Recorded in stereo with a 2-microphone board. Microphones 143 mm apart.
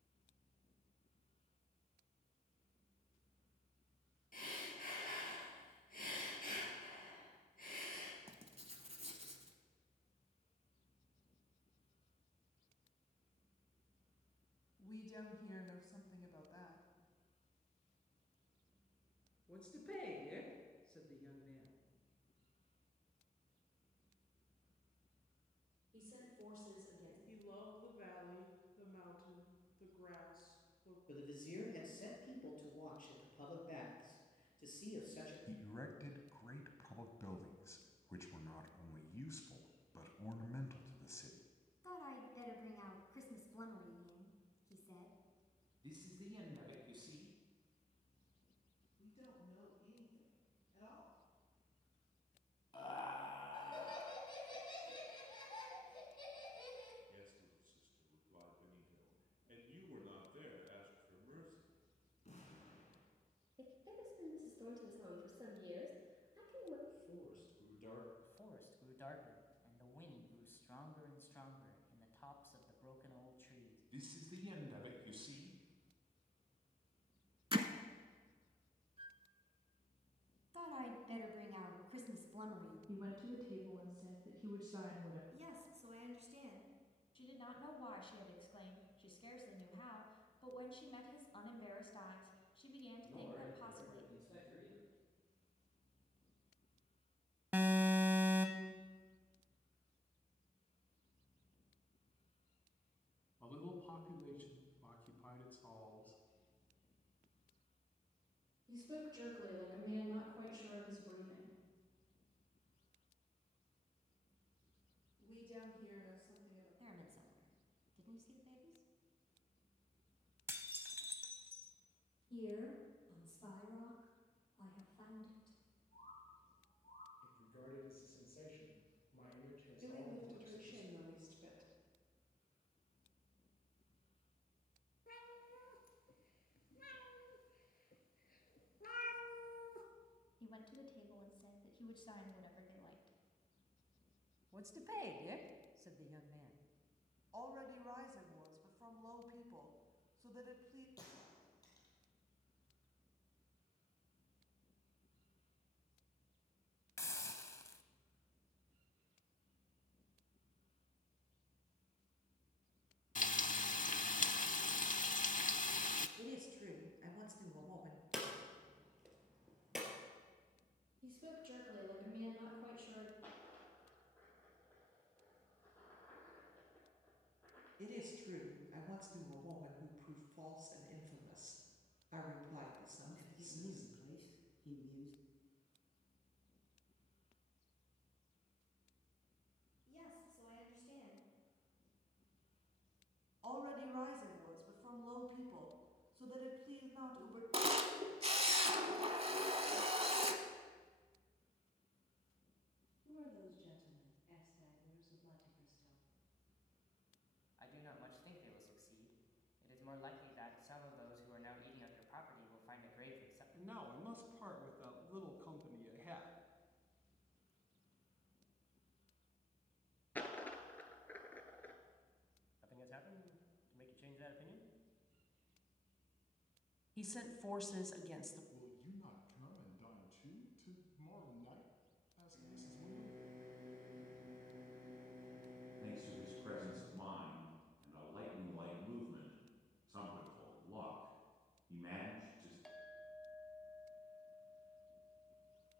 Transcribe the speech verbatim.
We down here know something about that. What's to pay, Nick? Said the young man. He sent forces against. He loved the valley, the mountain, the grass. The... But the vizier had set people to watch at the public baths to see if such a... He erected great public buildings, which were not only useful, but ornamental to the city. Thought I'd better bring out Christmas flummery in, he said. This is the end of it, you see. We don't know anything at all. Ah! Yes, little sister, replied Benito, and you were not there to ask for mercy. If ever spent Missus Thornton's home for some years, I can work. The forest grew darker. The forest grew darker, and the wind grew stronger and stronger in the tops of the broken old trees. This is the end of it, you see. Thought I'd better bring out Christmas flummery. He went to the table and said that he would sign whatever. Yes, so I understand. She did not know why she had exclaimed. She scarcely knew how, but when she met his unembarrassed eyes, she began to no think that possibly... A little population occupied its halls. He spoke jerkily, like a man not quite sure of his breathing. We down here know something about... They're in it somewhere. Didn't we see the babies? Here, on Spy Rock, I have found it. If regarded as a sensation, my image has Billy all lifted her chin the least bit. He went to the table and said that he would sign whatever they liked. What's to pay, Dick? Said the young man. Already rising was, but from low people, so that it pleased... It is true, I once knew a woman. He spoke jerkily, like a man not quite sure. It is true, I once knew a woman who proved false and infamous. I replied with some conceit. Place, he mused. Yes, so I understand. Already rising was, but from low people, so that it pleased not Uber. Who are those gentlemen? Asked Agnes of Monte Cristo. I do not much think they will succeed. It is more likely that some of those who are now eating up your property will find a grave for supper. Now I must part with that little company I have. Nothing has happened to make you change that opinion? He sent forces against the... Will you not come and dine too tomorrow night? Asked Missus William. Thanks to his presence of mind and a lightning-like movement, some would call it luck, he managed to...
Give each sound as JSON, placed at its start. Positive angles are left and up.
{"t": 4.3, "sound": "breathing", "side_deg": 70, "distance_m": 4.0}
{"t": 8.3, "sound": "writing", "side_deg": -45, "distance_m": 1.1}
{"t": 14.8, "sound": "a woman speaking", "side_deg": 25, "distance_m": 1.1}
{"t": 19.5, "sound": "a woman speaking", "side_deg": 5, "distance_m": 3.0}
{"t": 25.9, "sound": "a woman speaking", "side_deg": -60, "distance_m": 6.5}
{"t": 27.3, "sound": "a woman speaking", "side_deg": 75, "distance_m": 3.0}
{"t": 31.1, "sound": "a man speaking", "side_deg": 65, "distance_m": 4.0}
{"t": 35.5, "sound": "a man speaking", "side_deg": 20, "distance_m": 1.0}
{"t": 41.8, "sound": "a woman speaking", "side_deg": 20, "distance_m": 2.0}
{"t": 45.8, "sound": "a man speaking", "side_deg": -30, "distance_m": 1.8}
{"t": 49.0, "sound": "a man speaking", "side_deg": 45, "distance_m": 3.0}
{"t": 52.7, "sound": "laughter", "side_deg": 35, "distance_m": 1.7}
{"t": 57.1, "sound": "a man speaking", "side_deg": -65, "distance_m": 2.5}
{"t": 62.2, "sound": "an explosion", "side_deg": 50, "distance_m": 2.0}
{"t": 63.6, "sound": "a woman speaking", "side_deg": -25, "distance_m": 4.0}
{"t": 66.9, "sound": "a man speaking", "side_deg": 60, "distance_m": 3.5}
{"t": 68.2, "sound": "a man speaking", "side_deg": 15, "distance_m": 1.3}
{"t": 73.9, "sound": "a man speaking", "side_deg": -35, "distance_m": 2.0}
{"t": 77.5, "sound": "hammering", "side_deg": -35, "distance_m": 0.8}
{"t": 79.0, "sound": "a flute", "side_deg": -40, "distance_m": 0.6}
{"t": 80.5, "sound": "a woman speaking", "side_deg": -45, "distance_m": 1.6}
{"t": 82.9, "sound": "a woman speaking", "side_deg": -25, "distance_m": 1.6}
{"t": 85.3, "sound": "a woman speaking", "side_deg": -45, "distance_m": 1.9}
{"t": 87.2, "sound": "a woman speaking", "side_deg": 35, "distance_m": 1.7}
{"t": 93.0, "sound": "a man speaking", "side_deg": 25, "distance_m": 5.0}
{"t": 97.5, "sound": "an alarm", "side_deg": -10, "distance_m": 0.7}
{"t": 103.4, "sound": "a man speaking", "side_deg": 10, "distance_m": 2.0}
{"t": 108.7, "sound": "a woman speaking", "side_deg": -25, "distance_m": 5.5}
{"t": 115.2, "sound": "a woman speaking", "side_deg": 35, "distance_m": 5.0}
{"t": 116.8, "sound": "a woman speaking", "side_deg": -45, "distance_m": 1.3}
{"t": 120.5, "sound": "dishes clattering", "side_deg": -15, "distance_m": 0.6}
{"t": 122.3, "sound": "a woman speaking", "side_deg": 30, "distance_m": 7.0}
{"t": 125.9, "sound": "a bird", "side_deg": 70, "distance_m": 5.5}
{"t": 127.2, "sound": "a man speaking", "side_deg": 75, "distance_m": 5.0}
{"t": 129.8, "sound": "a woman speaking", "side_deg": -65, "distance_m": 5.0}
{"t": 135.1, "sound": "a cat meowing", "side_deg": 80, "distance_m": 1.4}
{"t": 140.4, "sound": "a woman speaking", "side_deg": 35, "distance_m": 1.4}
{"t": 144.5, "sound": "a woman speaking", "side_deg": -20, "distance_m": 1.1}
{"t": 147.3, "sound": "a woman speaking", "side_deg": -20, "distance_m": 1.3}
{"t": 151.0, "sound": "a gunshot", "side_deg": 25, "distance_m": 2.5}
{"t": 157.0, "sound": "a hiss", "side_deg": 20, "distance_m": 0.6}
{"t": 163.2, "sound": "frying", "side_deg": 60, "distance_m": 0.5}
{"t": 166.2, "sound": "a woman speaking", "side_deg": -70, "distance_m": 2.5}
{"t": 168.1, "sound": "hammering", "side_deg": -5, "distance_m": 2.5}
{"t": 171.0, "sound": "a woman speaking", "side_deg": -70, "distance_m": 5.0}
{"t": 173.2, "sound": "a dropped coin", "side_deg": 15, "distance_m": 3.5}
{"t": 177.8, "sound": "a woman speaking", "side_deg": -60, "distance_m": 3.5}
{"t": 183.0, "sound": "a man speaking", "side_deg": 40, "distance_m": 1.9}
{"t": 189.9, "sound": "a woman speaking", "side_deg": 55, "distance_m": 4.5}
{"t": 193.4, "sound": "a woman speaking", "side_deg": -40, "distance_m": 2.0}
{"t": 197.5, "sound": "a camera shutter", "side_deg": -40, "distance_m": 0.8}
{"t": 203.1, "sound": "a woman speaking", "side_deg": 65, "distance_m": 5.0}
{"t": 207.6, "sound": "a man speaking", "side_deg": 25, "distance_m": 1.6}
{"t": 213.5, "sound": "a man speaking", "side_deg": -10, "distance_m": 1.6}
{"t": 220.2, "sound": "a dropped coin", "side_deg": 10, "distance_m": 1.1}
{"t": 222.6, "sound": "a man speaking", "side_deg": 15, "distance_m": 1.2}
{"t": 227.0, "sound": "a woman speaking", "side_deg": 5, "distance_m": 1.1}
{"t": 228.5, "sound": "a man speaking", "side_deg": 50, "distance_m": 1.4}
{"t": 232.3, "sound": "a microwave", "side_deg": -70, "distance_m": 2.5}
{"t": 235.8, "sound": "a man speaking", "side_deg": -25, "distance_m": 2.5}
{"t": 242.7, "sound": "a clink", "side_deg": 5, "distance_m": 1.1}